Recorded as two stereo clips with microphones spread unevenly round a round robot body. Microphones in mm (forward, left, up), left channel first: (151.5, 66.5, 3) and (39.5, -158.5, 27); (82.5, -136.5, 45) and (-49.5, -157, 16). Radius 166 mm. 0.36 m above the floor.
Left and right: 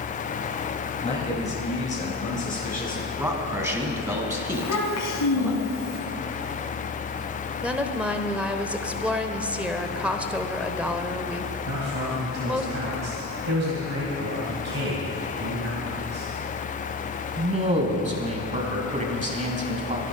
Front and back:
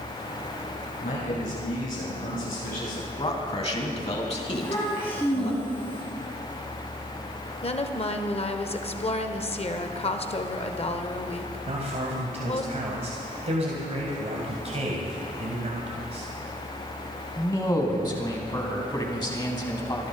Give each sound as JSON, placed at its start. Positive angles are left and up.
{"t": 1.0, "sound": "a man speaking", "azimuth_deg": 0, "distance_m": 7.0}
{"t": 3.2, "sound": "a man speaking", "azimuth_deg": -35, "distance_m": 3.5}
{"t": 4.5, "sound": "a child speaking", "azimuth_deg": 85, "distance_m": 2.5}
{"t": 7.6, "sound": "a woman speaking", "azimuth_deg": -25, "distance_m": 1.3}
{"t": 11.7, "sound": "a man speaking", "azimuth_deg": -145, "distance_m": 2.5}
{"t": 17.4, "sound": "a man speaking", "azimuth_deg": -55, "distance_m": 3.5}